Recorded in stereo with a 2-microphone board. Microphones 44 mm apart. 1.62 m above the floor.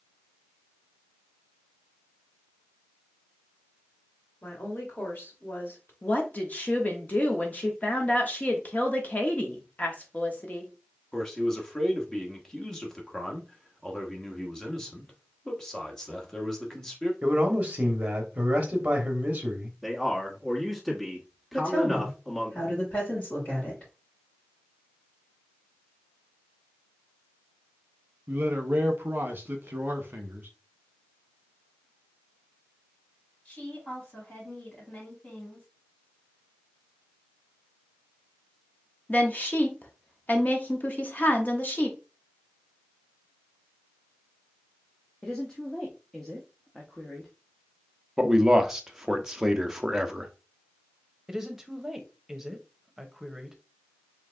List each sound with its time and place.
4.4 s a woman speaking: 55° left (ahead or behind), 1.6 m
6.0 s a woman speaking: 40° left (ahead or behind), 1.0 m
11.1 s a man speaking: 15° left (ahead or behind), 1.1 m
17.2 s a man speaking: 30° right (ahead or behind), 1.2 m
19.8 s a man speaking: centre (ahead or behind), 1.3 m
21.5 s a woman speaking: 30° left (ahead or behind), 2.5 m
28.3 s a man speaking: 55° right (ahead or behind), 0.9 m
33.5 s a woman speaking: 30° left (ahead or behind), 3 m
39.1 s a woman speaking: 45° left (ahead or behind), 0.9 m
45.2 s a woman speaking: 20° left (ahead or behind), 0.8 m
48.2 s a man speaking: 10° right (ahead or behind), 0.7 m
51.3 s a woman speaking: 10° right (ahead or behind), 0.8 m